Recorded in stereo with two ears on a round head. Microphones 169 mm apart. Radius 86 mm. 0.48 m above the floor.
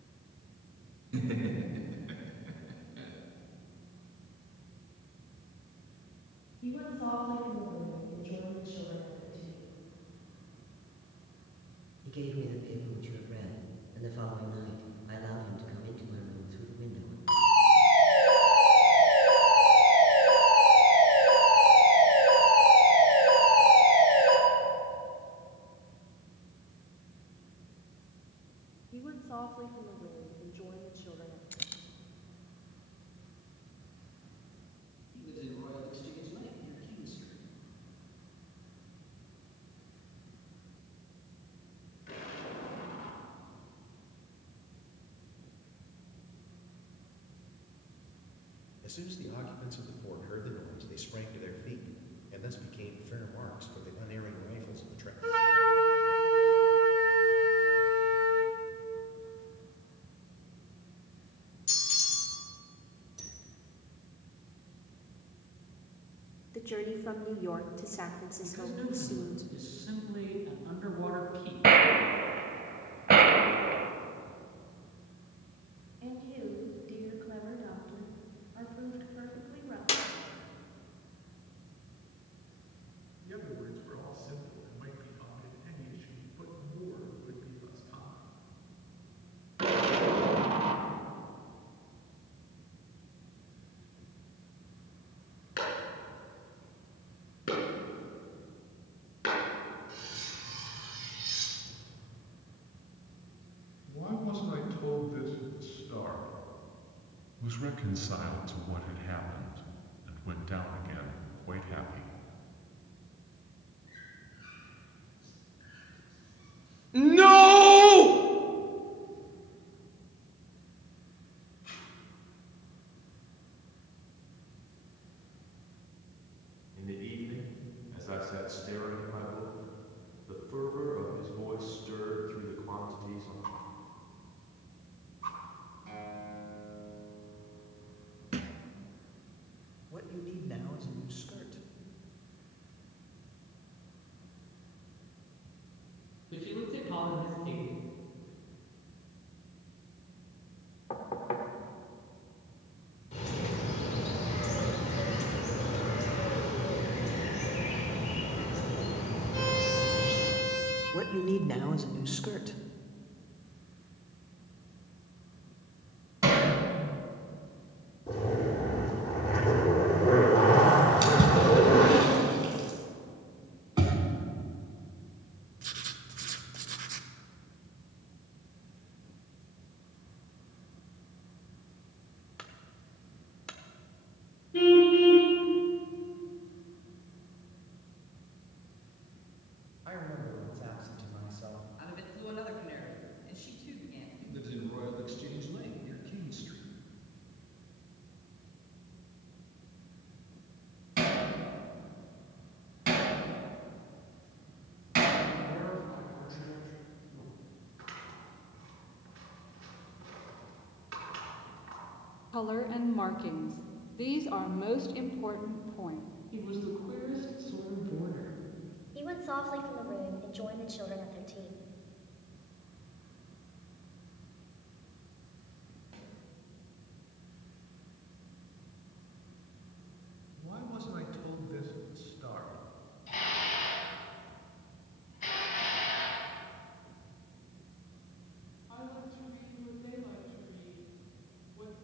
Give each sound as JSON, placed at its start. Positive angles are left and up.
{"t": 1.1, "sound": "laughter", "side_deg": -80, "distance_m": 5.0}
{"t": 6.6, "sound": "a woman speaking", "side_deg": 55, "distance_m": 2.5}
{"t": 12.1, "sound": "a man speaking", "side_deg": -60, "distance_m": 2.0}
{"t": 17.3, "sound": "a fire alarm", "side_deg": 50, "distance_m": 4.0}
{"t": 28.9, "sound": "a woman speaking", "side_deg": 15, "distance_m": 1.0}
{"t": 31.5, "sound": "a dropped coin", "side_deg": 10, "distance_m": 0.6}
{"t": 35.1, "sound": "a man speaking", "side_deg": 25, "distance_m": 4.5}
{"t": 42.1, "sound": "an explosion", "side_deg": 45, "distance_m": 2.5}
{"t": 48.8, "sound": "a man speaking", "side_deg": 45, "distance_m": 1.9}
{"t": 55.2, "sound": "a flute", "side_deg": -85, "distance_m": 3.0}
{"t": 61.7, "sound": "a bell", "side_deg": 40, "distance_m": 2.5}
{"t": 63.2, "sound": "a squeak", "side_deg": 0, "distance_m": 2.5}
{"t": 66.5, "sound": "a woman speaking", "side_deg": 15, "distance_m": 1.1}
{"t": 68.4, "sound": "a man speaking", "side_deg": -75, "distance_m": 3.5}
{"t": 71.6, "sound": "a gunshot", "side_deg": -50, "distance_m": 1.3}
{"t": 76.0, "sound": "a woman speaking", "side_deg": -45, "distance_m": 3.5}
{"t": 79.9, "sound": "a clap", "side_deg": 35, "distance_m": 1.2}
{"t": 83.2, "sound": "a man speaking", "side_deg": -70, "distance_m": 4.5}
{"t": 89.6, "sound": "an explosion", "side_deg": -30, "distance_m": 1.3}
{"t": 95.6, "sound": "a clap", "side_deg": 50, "distance_m": 6.0}
{"t": 99.9, "sound": "cutlery clinking", "side_deg": -75, "distance_m": 4.5}
{"t": 103.9, "sound": "a man speaking", "side_deg": 60, "distance_m": 3.0}
{"t": 107.4, "sound": "a man speaking", "side_deg": -65, "distance_m": 2.0}
{"t": 113.9, "sound": "a squeak", "side_deg": 25, "distance_m": 7.0}
{"t": 116.9, "sound": "a shout", "side_deg": -5, "distance_m": 1.1}
{"t": 121.6, "sound": "tape being pulled", "side_deg": 50, "distance_m": 2.5}
{"t": 126.8, "sound": "a man speaking", "side_deg": -20, "distance_m": 3.5}
{"t": 133.4, "sound": "a whoosh", "side_deg": -60, "distance_m": 3.0}
{"t": 135.9, "sound": "a guitar", "side_deg": -50, "distance_m": 3.5}
{"t": 138.3, "sound": "a thud", "side_deg": -35, "distance_m": 0.9}
{"t": 139.9, "sound": "a man speaking", "side_deg": 5, "distance_m": 2.0}
{"t": 146.3, "sound": "a man speaking", "side_deg": 35, "distance_m": 5.5}
{"t": 150.9, "sound": "knocking", "side_deg": 35, "distance_m": 1.2}
{"t": 153.1, "sound": "a bird", "side_deg": 40, "distance_m": 1.8}
{"t": 159.3, "sound": "a violin", "side_deg": 20, "distance_m": 6.5}
{"t": 160.9, "sound": "a man speaking", "side_deg": 5, "distance_m": 1.1}
{"t": 166.2, "sound": "hammering", "side_deg": -20, "distance_m": 3.5}
{"t": 168.1, "sound": "a zipper", "side_deg": 25, "distance_m": 4.5}
{"t": 171.0, "sound": "a splash", "side_deg": -25, "distance_m": 3.0}
{"t": 175.6, "sound": "writing", "side_deg": -40, "distance_m": 0.8}
{"t": 182.4, "sound": "a clunk", "side_deg": 5, "distance_m": 1.0}
{"t": 184.5, "sound": "a car horn", "side_deg": 50, "distance_m": 3.0}
{"t": 189.8, "sound": "a man speaking", "side_deg": -30, "distance_m": 3.0}
{"t": 191.8, "sound": "a man speaking", "side_deg": 45, "distance_m": 2.5}
{"t": 194.2, "sound": "a man speaking", "side_deg": -70, "distance_m": 4.0}
{"t": 201.0, "sound": "hammering", "side_deg": -50, "distance_m": 3.5}
{"t": 205.4, "sound": "a man speaking", "side_deg": 25, "distance_m": 7.5}
{"t": 207.8, "sound": "scissors", "side_deg": -85, "distance_m": 4.5}
{"t": 212.3, "sound": "a woman speaking", "side_deg": 25, "distance_m": 0.9}
{"t": 216.3, "sound": "a woman speaking", "side_deg": -30, "distance_m": 4.0}
{"t": 218.9, "sound": "a woman speaking", "side_deg": 0, "distance_m": 2.0}
{"t": 225.9, "sound": "a snare drum", "side_deg": -30, "distance_m": 2.5}
{"t": 230.4, "sound": "a man speaking", "side_deg": -65, "distance_m": 2.5}
{"t": 233.1, "sound": "dishes clattering", "side_deg": 45, "distance_m": 2.5}
{"t": 238.7, "sound": "a woman speaking", "side_deg": 25, "distance_m": 5.0}